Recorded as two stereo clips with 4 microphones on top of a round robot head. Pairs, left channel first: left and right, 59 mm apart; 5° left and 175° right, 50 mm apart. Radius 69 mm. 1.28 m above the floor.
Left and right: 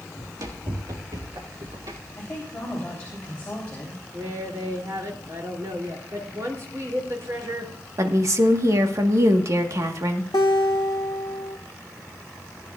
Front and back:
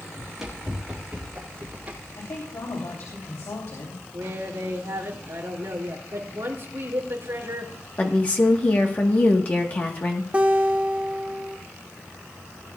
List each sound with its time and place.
0.2 s running footsteps: 90° right, 3.5 m; by 2.1 s 100° right, 5.5 m
2.2 s a woman speaking: 20° left, 4 m
4.1 s a woman speaking: 130° right, 3 m
8.0 s a woman speaking: 60° right, 1.5 m
10.3 s a guitar: 130° left, 1.2 m